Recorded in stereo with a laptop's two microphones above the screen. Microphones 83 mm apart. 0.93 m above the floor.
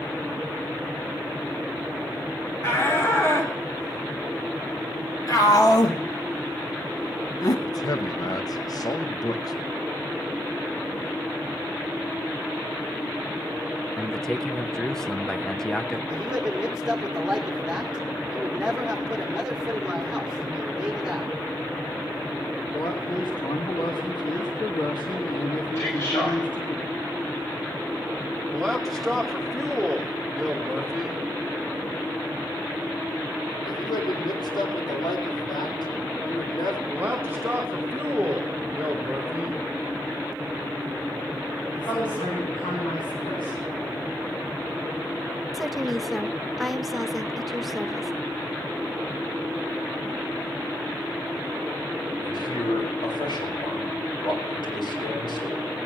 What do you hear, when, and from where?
2.6 s a shout: 30° left (ahead or behind), 5 m; by 7.6 s 60° left (ahead or behind), 2 m
7.7 s a man speaking: 50° left (ahead or behind), 1.1 m
14.0 s a man speaking: 5° left (ahead or behind), 0.8 m
16.1 s a man speaking: 10° right (ahead or behind), 2 m
22.7 s a man speaking: 70° left (ahead or behind), 1.7 m
25.8 s a man speaking: 35° left (ahead or behind), 2.5 m
28.5 s a man speaking: centre (ahead or behind), 3 m
33.6 s a man speaking: 70° left (ahead or behind), 4 m
36.9 s a man speaking: 25° right (ahead or behind), 1.7 m
41.7 s a woman speaking: 75° left (ahead or behind), 8.5 m
45.5 s a woman speaking: centre (ahead or behind), 1.1 m
52.2 s a man speaking: 70° left (ahead or behind), 5 m